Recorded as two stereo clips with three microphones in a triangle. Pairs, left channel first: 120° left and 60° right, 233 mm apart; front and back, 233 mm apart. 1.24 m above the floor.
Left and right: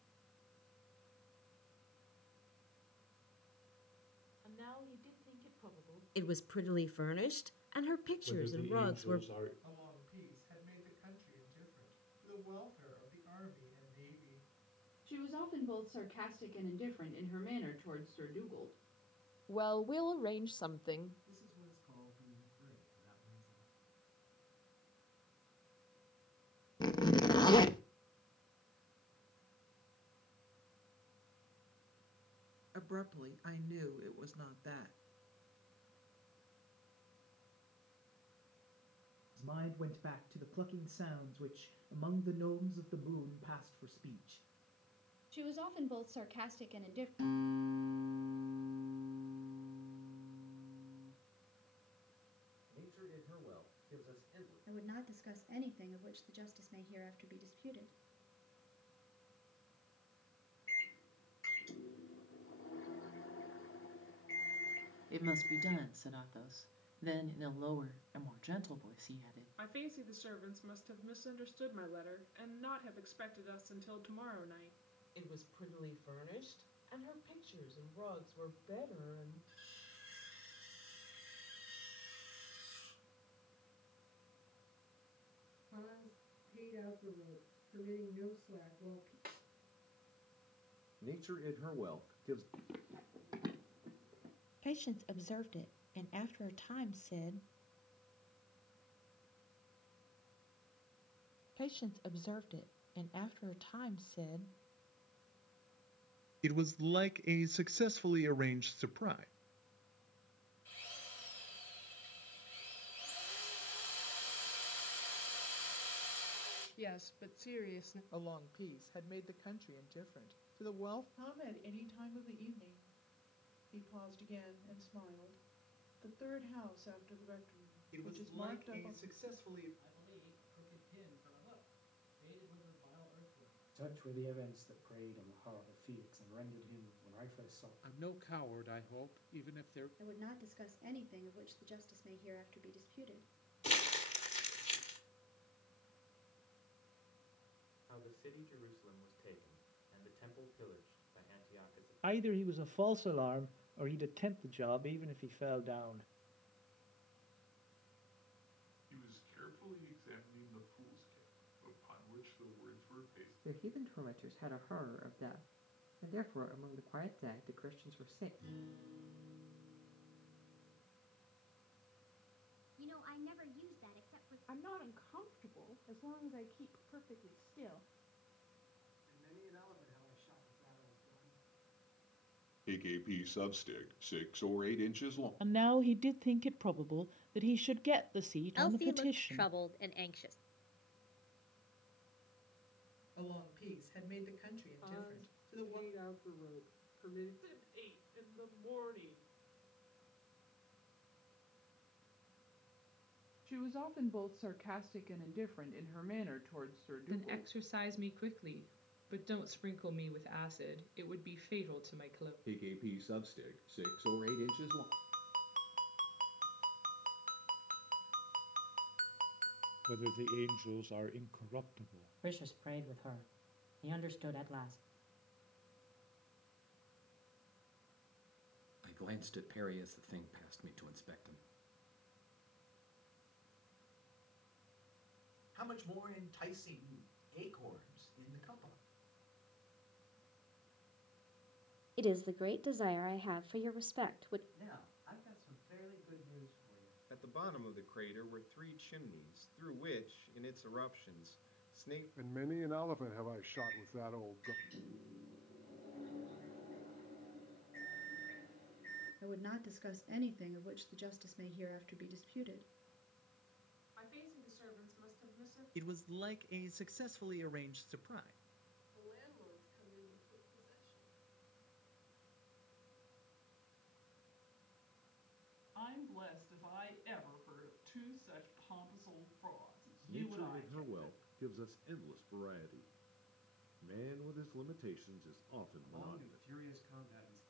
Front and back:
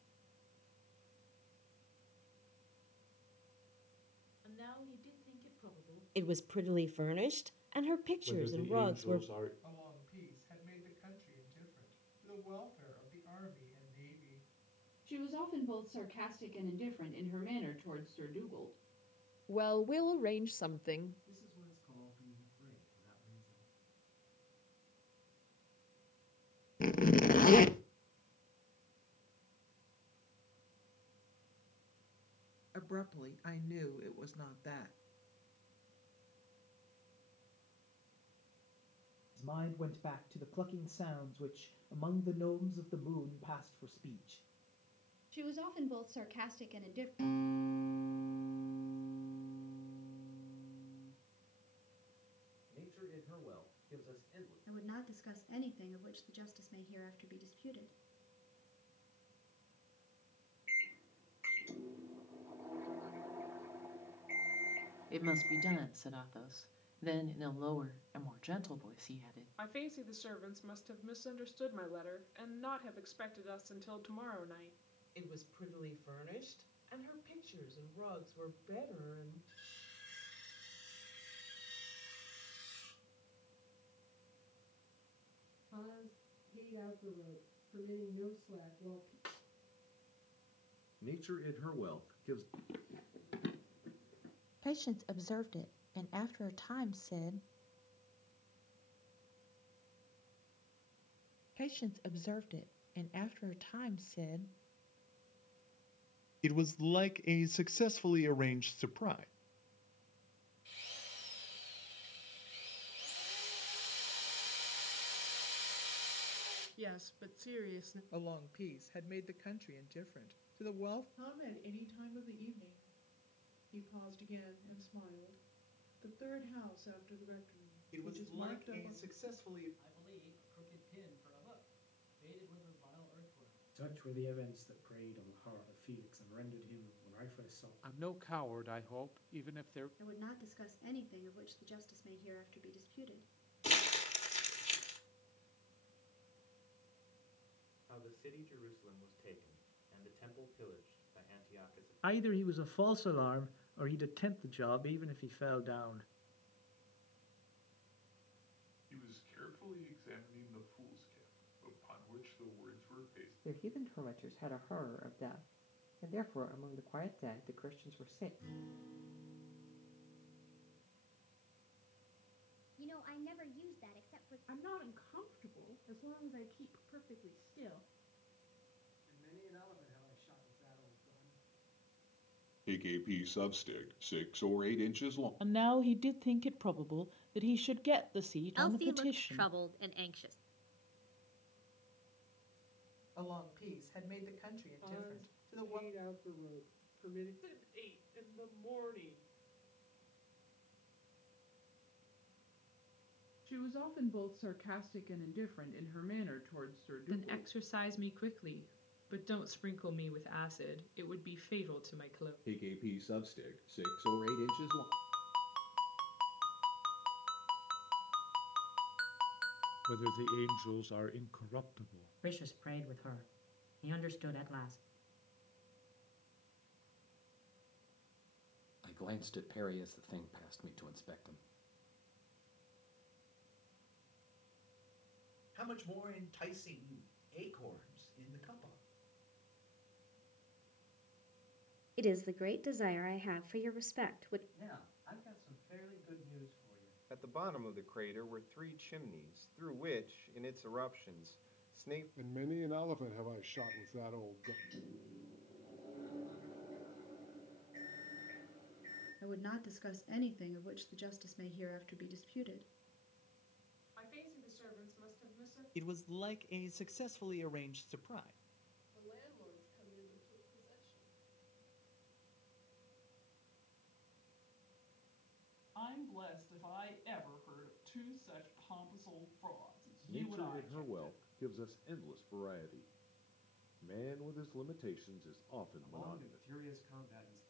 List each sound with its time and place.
4.4 s a woman speaking: 20° left, 4.5 m
6.2 s a woman speaking: 120° left, 0.8 m
8.2 s a man speaking: 60° left, 4 m
9.6 s a woman speaking: 85° right, 10 m
15.1 s a woman speaking: 55° left, 3.5 m
19.5 s a woman speaking: 55° left, 0.6 m
21.3 s a man speaking: 80° right, 9 m
26.8 s a zipper: 50° left, 0.7 m
32.7 s a woman speaking: 40° right, 1.2 m
39.4 s a man speaking: 60° right, 1.4 m
45.3 s a woman speaking: 125° right, 1.6 m
47.2 s a guitar: 55° right, 4.5 m
52.7 s a man speaking: 90° right, 7 m
54.7 s a woman speaking: 15° right, 2.5 m
60.7 s a microwave: 100° left, 0.7 m
65.1 s a woman speaking: 95° right, 1.7 m
69.6 s a woman speaking: 90° right, 2.5 m
75.2 s a woman speaking: 50° left, 6.5 m
79.5 s cutlery clinking: 85° right, 9.5 m
85.7 s a woman speaking: 110° right, 8.5 m
89.2 s a snare drum: 10° right, 2.5 m
91.0 s a man speaking: 10° left, 1.1 m
92.5 s running footsteps: 40° left, 1.3 m; by 94.3 s straight ahead, 3 m
94.6 s a woman speaking: 70° left, 0.8 m
101.6 s a woman speaking: 55° left, 0.8 m
106.4 s a man speaking: 45° right, 0.5 m
110.7 s a drill: 40° left, 5.5 m
116.8 s a woman speaking: 165° left, 0.8 m
118.1 s a woman speaking: 50° left, 0.7 m
121.2 s a woman speaking: 30° left, 5.5 m
127.9 s a man speaking: 100° right, 3.5 m
129.8 s a man speaking: 95° right, 9 m
133.8 s a man speaking: 10° left, 2.5 m
137.8 s a man speaking: 85° left, 0.8 m
140.0 s a woman speaking: 10° right, 2.5 m
143.6 s crumpling: 60° left, 2 m
147.9 s a man speaking: 55° left, 4 m
152.0 s a man speaking: 5° right, 0.7 m
158.9 s a man speaking: 85° right, 9 m
163.4 s a man speaking: 60° right, 1.2 m
168.4 s a guitar: 100° right, 6 m
172.8 s a woman speaking: 55° right, 1.4 m
174.5 s a woman speaking: 40° left, 1.4 m
179.1 s a man speaking: 80° right, 10 m
182.7 s a man speaking: 65° left, 1.3 m
185.4 s a woman speaking: 120° right, 0.6 m
188.6 s a woman speaking: 170° left, 0.5 m
193.2 s a woman speaking: 75° left, 4 m
194.8 s a woman speaking: 55° left, 3 m
197.4 s a woman speaking: 50° right, 3 m
203.5 s a woman speaking: 25° left, 1.1 m
207.1 s a woman speaking: 20° right, 1.4 m
212.5 s a man speaking: 35° right, 1.0 m
213.8 s a ringtone: 95° right, 0.8 m
219.9 s a man speaking: 10° right, 0.6 m
222.2 s a man speaking: 5° left, 1.7 m
228.8 s a man speaking: 70° right, 1.2 m
235.6 s a man speaking: 60° right, 5.5 m
242.0 s a woman speaking: 130° right, 0.8 m
244.5 s a man speaking: 85° right, 7.5 m
247.1 s a man speaking: 100° left, 1.1 m
252.2 s a man speaking: 140° right, 0.8 m
253.6 s a microwave: 105° right, 7.5 m
259.2 s a woman speaking: 25° right, 1.8 m
264.0 s a woman speaking: 85° right, 9.5 m
265.8 s a man speaking: 55° right, 0.7 m
268.9 s a woman speaking: 70° right, 6.5 m
275.8 s a woman speaking: 70° right, 7 m
280.1 s a man speaking: 70° right, 0.8 m
285.8 s a man speaking: 100° right, 8.5 m